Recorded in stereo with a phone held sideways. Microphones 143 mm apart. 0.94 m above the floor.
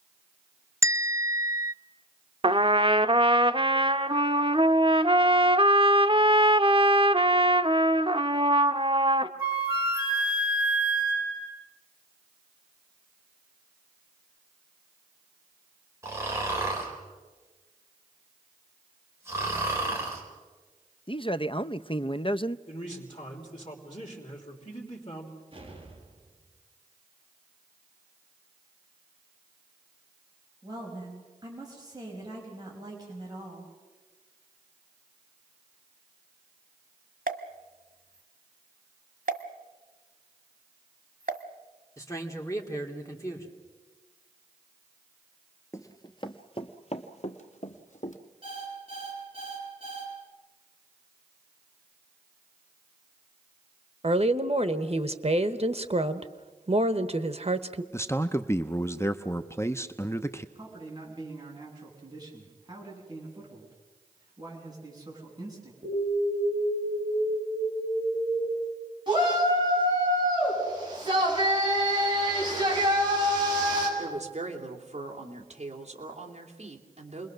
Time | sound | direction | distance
0.8 | a bell | 20° right (ahead or behind) | 0.5 m
2.4 | a trumpet | 40° right (ahead or behind) | 0.6 m
9.4 | a flute | 20° right (ahead or behind) | 4 m
16.0 | snoring | 20° right (ahead or behind) | 4.5 m
21.1 | a man speaking | 40° left (ahead or behind) | 0.5 m
22.7 | a man speaking | 35° left (ahead or behind) | 3.5 m
25.5 | an explosion | 40° right (ahead or behind) | 4 m
30.6 | a woman speaking | 25° right (ahead or behind) | 4.5 m
37.3 | a pop | 80° right | 1.4 m
42.0 | a man speaking | 20° left (ahead or behind) | 2 m
45.7 | running footsteps | 20° left (ahead or behind) | 1.0 m
48.4 | an alarm clock | 40° right (ahead or behind) | 7.5 m
54.0 | a woman speaking | 45° right (ahead or behind) | 1.0 m
57.9 | a man speaking | 20° left (ahead or behind) | 0.7 m
60.5 | a man speaking | 30° right (ahead or behind) | 8 m
65.8 | an alarm | 65° right (ahead or behind) | 10 m
69.1 | a shout | 30° right (ahead or behind) | 9 m
74.0 | a woman speaking | 50° right (ahead or behind) | 3 m